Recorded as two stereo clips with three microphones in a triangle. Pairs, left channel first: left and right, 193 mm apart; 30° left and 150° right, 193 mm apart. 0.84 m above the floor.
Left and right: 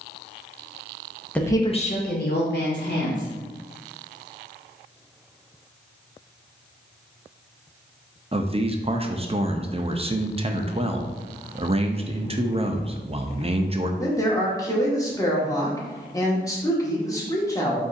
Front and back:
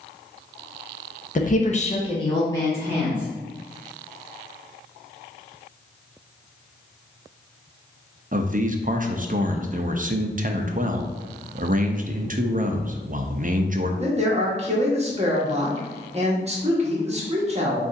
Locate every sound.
1.4 s a woman speaking: 10° left, 0.7 m; by 3.3 s 110° left, 1.7 m
8.3 s a man speaking: 135° right, 0.5 m
14.0 s a man speaking: 160° left, 1.2 m